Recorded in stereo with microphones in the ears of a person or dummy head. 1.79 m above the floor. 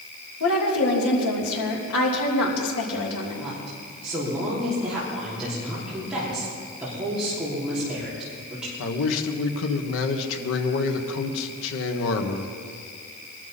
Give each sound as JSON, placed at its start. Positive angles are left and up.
{"t": 0.4, "sound": "a woman speaking", "side_deg": 80, "distance_m": 3.0}
{"t": 3.4, "sound": "a woman speaking", "side_deg": 0, "distance_m": 5.0}
{"t": 8.8, "sound": "a man speaking", "side_deg": 75, "distance_m": 1.4}